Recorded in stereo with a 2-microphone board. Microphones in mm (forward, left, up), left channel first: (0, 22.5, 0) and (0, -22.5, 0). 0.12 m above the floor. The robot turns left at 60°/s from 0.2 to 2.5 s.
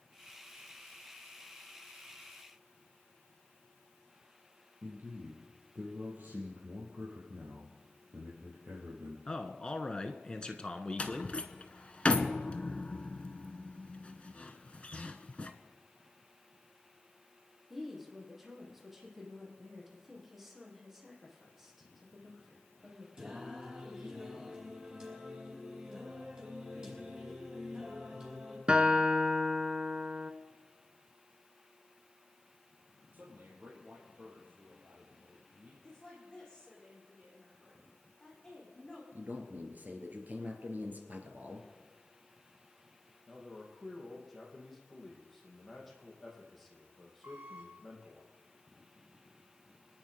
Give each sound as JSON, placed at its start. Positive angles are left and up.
{"t": 4.8, "sound": "a man speaking", "side_deg": -45, "distance_m": 4.0}
{"t": 9.3, "sound": "a man speaking", "side_deg": 20, "distance_m": 1.2}
{"t": 11.0, "sound": "a door slam", "side_deg": 30, "distance_m": 0.9}
{"t": 17.7, "sound": "a woman speaking", "side_deg": -5, "distance_m": 4.5}
{"t": 23.2, "sound": "singing", "side_deg": -20, "distance_m": 4.5}
{"t": 28.7, "sound": "a guitar", "side_deg": -25, "distance_m": 1.0}
{"t": 33.1, "sound": "a man speaking", "side_deg": -45, "distance_m": 4.0}
{"t": 35.8, "sound": "a woman speaking", "side_deg": 20, "distance_m": 6.5}
{"t": 39.1, "sound": "a man speaking", "side_deg": -40, "distance_m": 3.0}
{"t": 43.3, "sound": "a man speaking", "side_deg": 5, "distance_m": 4.5}
{"t": 47.2, "sound": "a squeak", "side_deg": -30, "distance_m": 4.0}